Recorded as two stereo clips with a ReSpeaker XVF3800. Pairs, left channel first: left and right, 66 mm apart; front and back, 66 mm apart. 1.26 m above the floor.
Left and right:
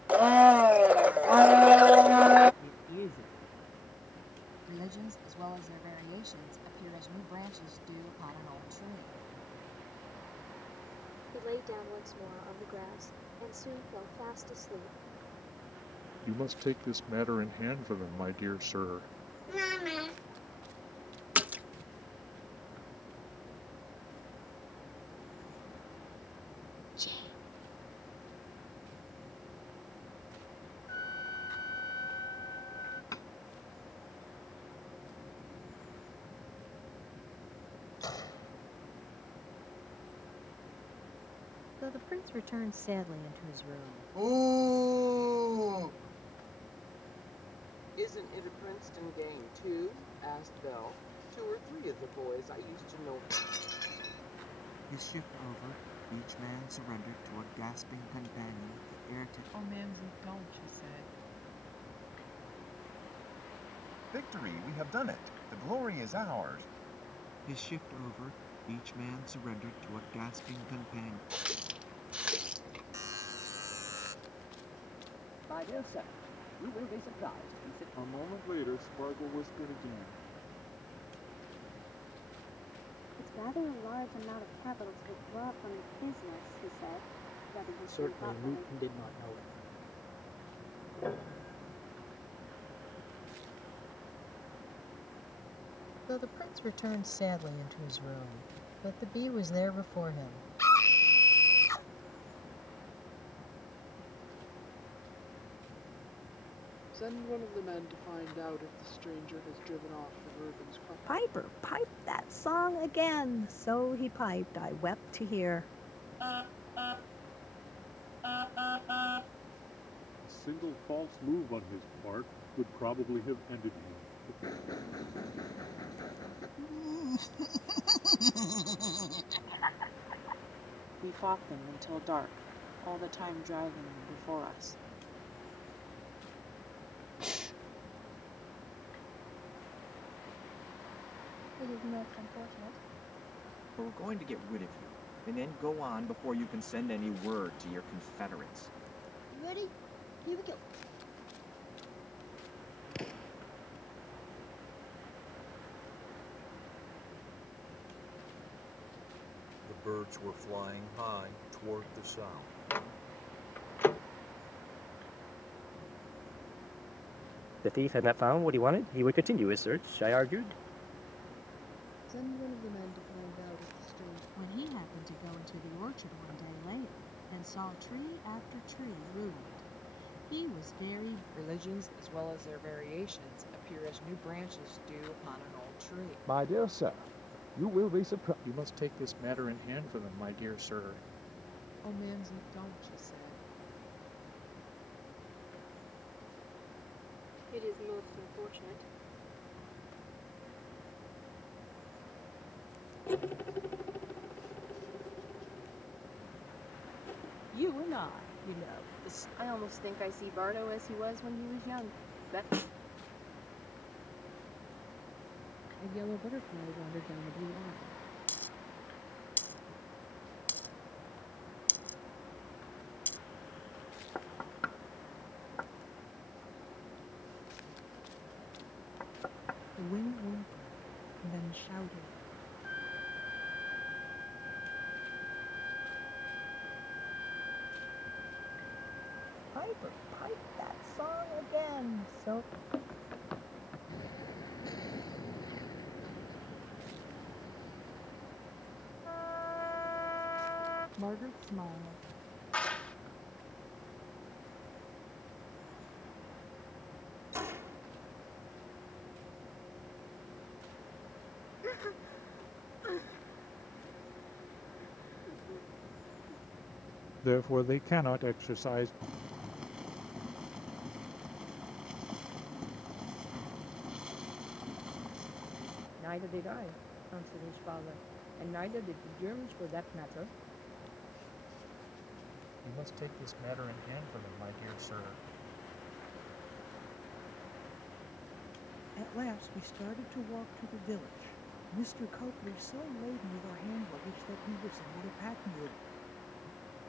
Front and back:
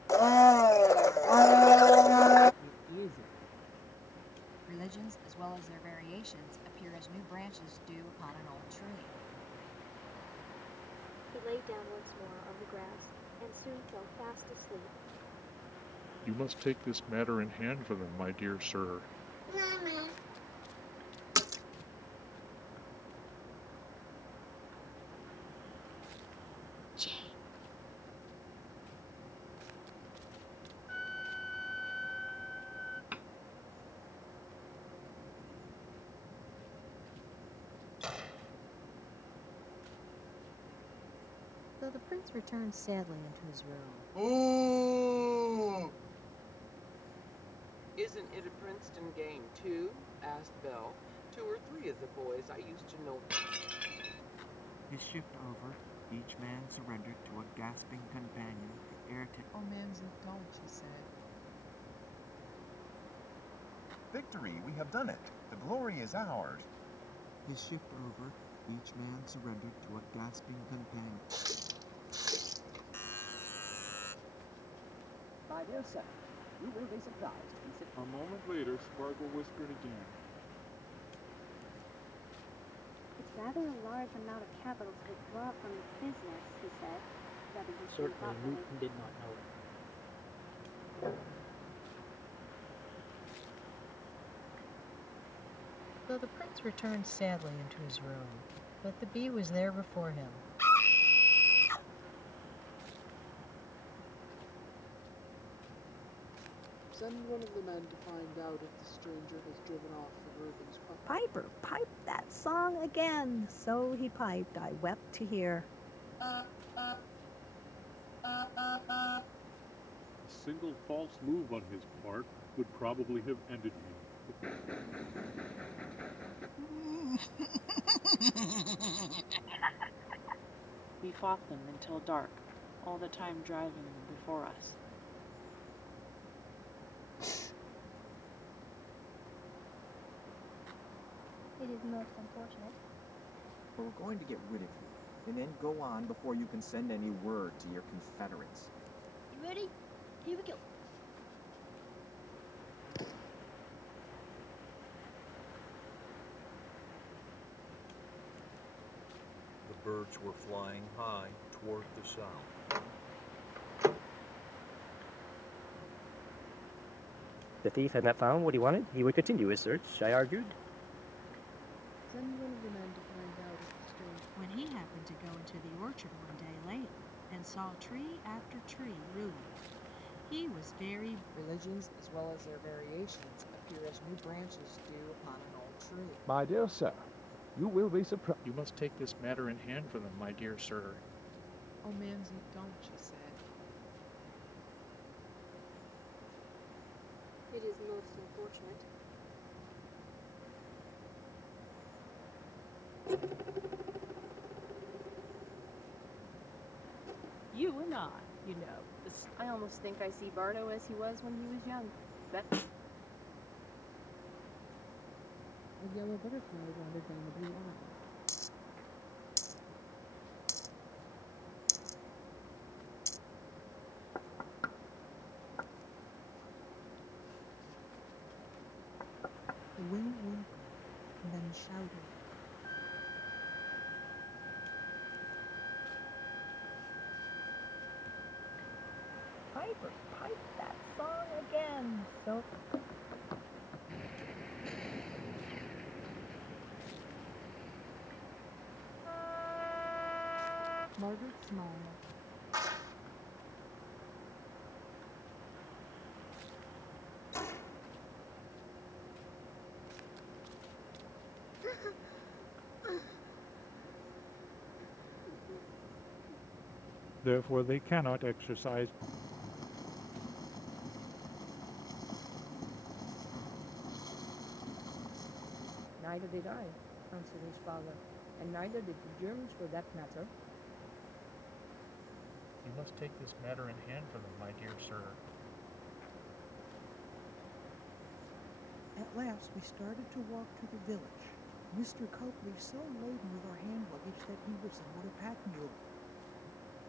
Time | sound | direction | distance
0.1 | a blender | 25° right | ?
2.6 | a man speaking | 35° left | ?
4.7 | a woman speaking | 80° right | ?
11.3 | a woman speaking | 120° right | ?
16.2 | a man speaking | 105° right | ?
19.5 | a child speaking | 175° right | ?
21.4 | a splash | 155° right | ?
27.0 | whispering | 100° left | ?
30.9 | a trumpet | 85° left | ?
33.1 | a cupboard door | 115° left | ?
38.0 | a gunshot | 100° left | ?
41.8 | a woman speaking | 145° right | ?
44.1 | a shout | 100° right | ?
48.0 | a woman speaking | 100° left | ?
53.3 | dishes clattering | 110° left | ?
54.9 | a man speaking | 60° left | ?
59.5 | a woman speaking | 30° right | ?
64.1 | a man speaking | 45° right | ?
67.5 | a man speaking | 10° left | ?
71.3 | a running tap | 165° right | ?
72.9 | a buzzer | 55° right | ?
75.5 | a man speaking | 145° left | ?
78.0 | a man speaking | 75° left | ?
83.2 | a woman speaking | 75° left | ?
87.9 | a man speaking | 60° left | ?
91.0 | a piano | 25° left | ?
96.1 | a woman speaking | 75° left | ?
100.6 | a scream | 50° left | ?
106.9 | a woman speaking | 15° left | ?
111.1 | a woman speaking | 45° left | ?
116.2 | a car horn | 35° right | ?
120.2 | a man speaking | 90° left | ?
124.4 | knocking | 75° left | ?
126.6 | laughter | 70° left | ?
131.0 | a woman speaking | 65° right | ?
137.2 | breathing | 10° right | ?
141.6 | a woman speaking | 70° right | ?
143.8 | a man speaking | 10° left | ?
149.3 | a child speaking | 70° left | ?
152.9 | an explosion | 10° left | ?
159.7 | a man speaking | 55° right | ?
162.7 | a microwave | 145° left | ?
167.6 | a man speaking | 135° right | ?
172.1 | a woman speaking | 70° left | ?
174.4 | a woman speaking | 85° left | ?
181.3 | a woman speaking | 15° right | ?
186.3 | a man speaking | 110° right | ?
188.4 | a man speaking | 75° right | ?
191.8 | a woman speaking | 105° left | ?
197.5 | a woman speaking | 150° right | ?
203.1 | cutlery clinking | 145° left | ?
207.5 | a woman speaking | 60° left | ?
209.4 | a woman speaking | 135° right | ?
212.5 | a snare drum | 45° right | ?
215.8 | a woman speaking | 5° right | ?
218.3 | a dropped coin | 35° left | ?
224.2 | knocking | 20° left | ?
229.8 | a woman speaking | 25° left | ?
232.6 | a trumpet | 20° right | ?
239.5 | a woman speaking | 65° right | ?
242.5 | running footsteps | 15° left | ?
243.9 | an explosion | 80° left | ?
249.0 | a trumpet | 70° left | ?
251.0 | a woman speaking | 160° right | ?
252.5 | a clap | 160° left | ?
257.3 | a gunshot | 45° right | ?
261.6 | a gasp | 35° left | ?
267.2 | a man speaking | 55° left | ?
269.0 | boiling | 15° right | ?
276.0 | a woman speaking | 140° right | ?
282.6 | a man speaking | 115° right | ?
289.0 | a man speaking | 140° left | ?